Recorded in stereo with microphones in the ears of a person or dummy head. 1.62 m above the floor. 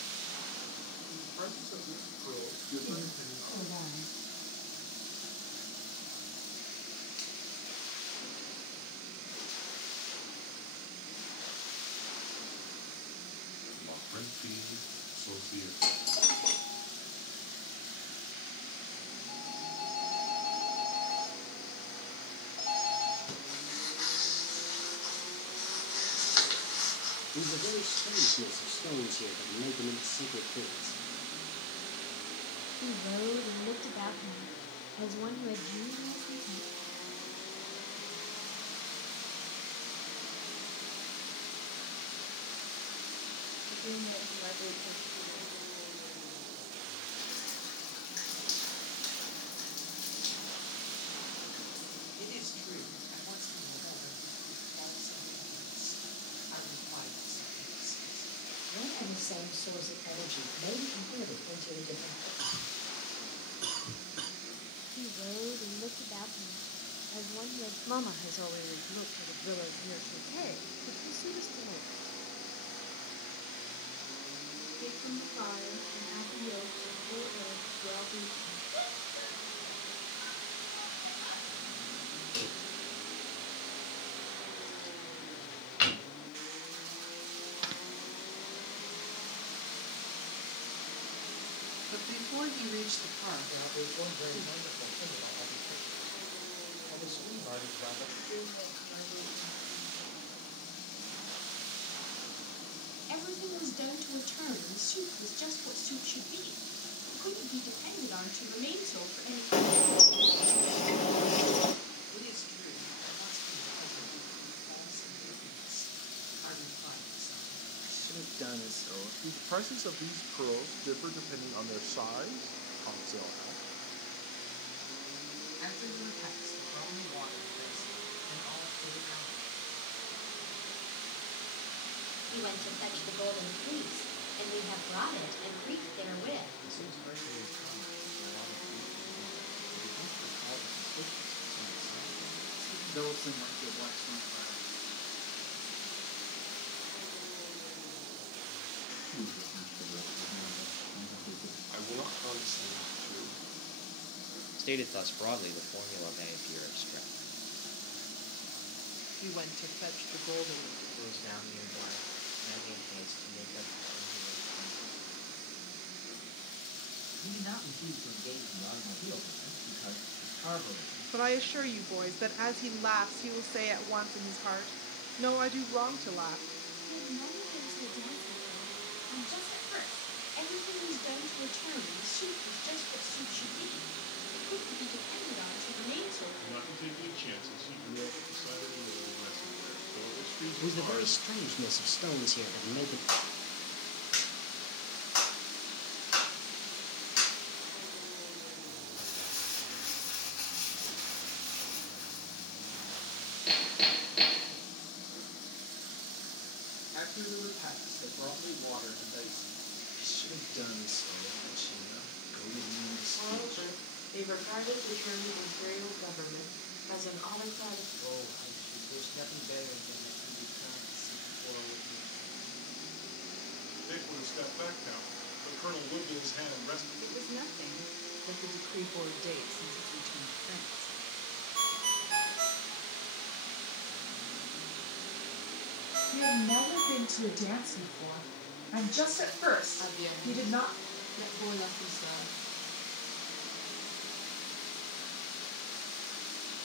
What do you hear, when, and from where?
1.1 s a man speaking: 55° left (ahead or behind), 3.5 m; by 3.7 s 75° left (ahead or behind), 5 m
2.7 s a woman speaking: 45° left (ahead or behind), 1.4 m
7.2 s a finger snap: 60° left (ahead or behind), 2 m
13.8 s a man speaking: 75° left (ahead or behind), 4 m
15.8 s a doorbell: 40° left (ahead or behind), 0.7 m
19.3 s a phone ringing: 65° left (ahead or behind), 3.5 m
23.3 s breathing: 80° left, 3.5 m
27.3 s a man speaking: 35° left (ahead or behind), 1.0 m
32.8 s a woman speaking: 75° left (ahead or behind), 0.8 m
43.7 s a woman speaking: 75° left (ahead or behind), 2.5 m
47.1 s dripping: 65° left (ahead or behind), 3 m
52.2 s a woman speaking: 50° left (ahead or behind), 3.5 m
58.7 s a woman speaking: 55° left (ahead or behind), 3.5 m
62.4 s a cough: 70° right (ahead or behind), 1.2 m
65.0 s a woman speaking: 5° left (ahead or behind), 0.7 m
67.9 s a woman speaking: 55° left (ahead or behind), 0.6 m
74.8 s a woman speaking: 65° left (ahead or behind), 3.5 m
78.7 s a shout: 75° left (ahead or behind), 5.5 m
82.3 s a drawer: 65° left (ahead or behind), 3.5 m
87.6 s snoring: 20° right (ahead or behind), 0.9 m
91.9 s a woman speaking: 60° right (ahead or behind), 1.7 m
93.5 s a man speaking: 70° left (ahead or behind), 6.5 m
98.2 s a woman speaking: 60° left (ahead or behind), 6 m
103.1 s a woman speaking: 80° left, 2.5 m
109.5 s a bird: 30° left (ahead or behind), 0.6 m
112.1 s a woman speaking: 60° left (ahead or behind), 5 m
117.8 s a man speaking: 25° right (ahead or behind), 0.9 m
119.2 s a man speaking: 70° right (ahead or behind), 0.6 m
125.6 s a man speaking: 75° left (ahead or behind), 5.5 m
132.3 s a woman speaking: 75° left (ahead or behind), 3.5 m
136.6 s a man speaking: 70° left (ahead or behind), 0.9 m
142.6 s a man speaking: 65° left (ahead or behind), 3 m
149.1 s a man speaking: 70° left (ahead or behind), 2 m
151.7 s a man speaking: 35° right (ahead or behind), 1.5 m
154.6 s a man speaking: 50° left (ahead or behind), 0.7 m
159.2 s a woman speaking: 85° left, 0.9 m
161.0 s a man speaking: 45° left (ahead or behind), 3 m
167.2 s a man speaking: 75° left (ahead or behind), 4.5 m
171.1 s a woman speaking: 45° right (ahead or behind), 0.6 m
176.8 s a woman speaking: 80° left, 4.5 m
180.3 s a woman speaking: 80° left, 3.5 m
186.4 s a man speaking: 65° left (ahead or behind), 4 m
190.6 s a man speaking: 70° left (ahead or behind), 0.9 m
193.1 s a clap: 75° left (ahead or behind), 3 m
198.7 s crumpling: 55° left (ahead or behind), 1.9 m
203.5 s hammering: 5° left (ahead or behind), 1.1 m
206.9 s a man speaking: 75° left (ahead or behind), 2.5 m
210.0 s a man speaking: 50° left (ahead or behind), 4 m
213.2 s a woman speaking: 60° left (ahead or behind), 6 m
218.0 s a man speaking: 65° left (ahead or behind), 1.6 m
223.9 s a man speaking: 85° left, 3.5 m
227.0 s a woman speaking: 65° right (ahead or behind), 1.1 m
231.6 s a ringtone: 70° right (ahead or behind), 1.3 m
236.1 s a woman speaking: 50° left (ahead or behind), 1.6 m
239.8 s a woman speaking: 60° left (ahead or behind), 2.0 m